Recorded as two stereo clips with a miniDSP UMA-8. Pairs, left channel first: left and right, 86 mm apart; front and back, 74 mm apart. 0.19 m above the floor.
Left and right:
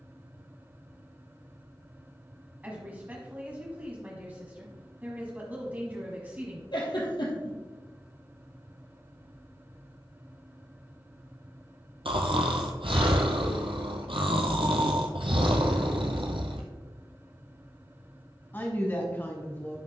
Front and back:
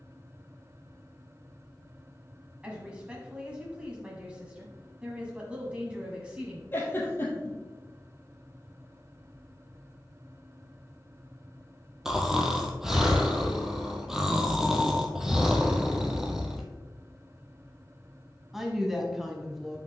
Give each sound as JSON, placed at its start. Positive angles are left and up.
{"t": 2.6, "sound": "a woman speaking", "azimuth_deg": -130, "distance_m": 1.4}
{"t": 6.7, "sound": "a giggle", "azimuth_deg": 60, "distance_m": 1.9}
{"t": 12.1, "sound": "snoring", "azimuth_deg": -95, "distance_m": 1.1}
{"t": 18.5, "sound": "a woman speaking", "azimuth_deg": 100, "distance_m": 1.0}